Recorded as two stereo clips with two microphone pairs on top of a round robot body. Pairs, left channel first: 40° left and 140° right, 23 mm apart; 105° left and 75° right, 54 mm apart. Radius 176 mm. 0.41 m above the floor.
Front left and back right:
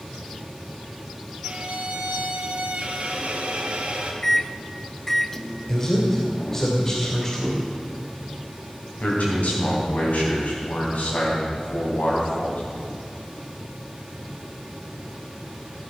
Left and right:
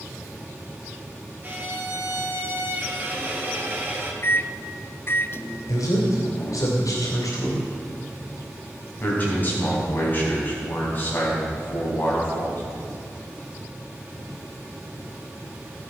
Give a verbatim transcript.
Is it? Except it's just her story. Thirteen small glaciers were in sight before waterfalls.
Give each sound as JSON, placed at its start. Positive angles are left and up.
{"t": 1.4, "sound": "a violin", "azimuth_deg": -130, "distance_m": 2.5}
{"t": 4.2, "sound": "a microwave", "azimuth_deg": 120, "distance_m": 0.7}
{"t": 5.7, "sound": "a man speaking", "azimuth_deg": 110, "distance_m": 2.5}
{"t": 9.0, "sound": "a man speaking", "azimuth_deg": 50, "distance_m": 4.0}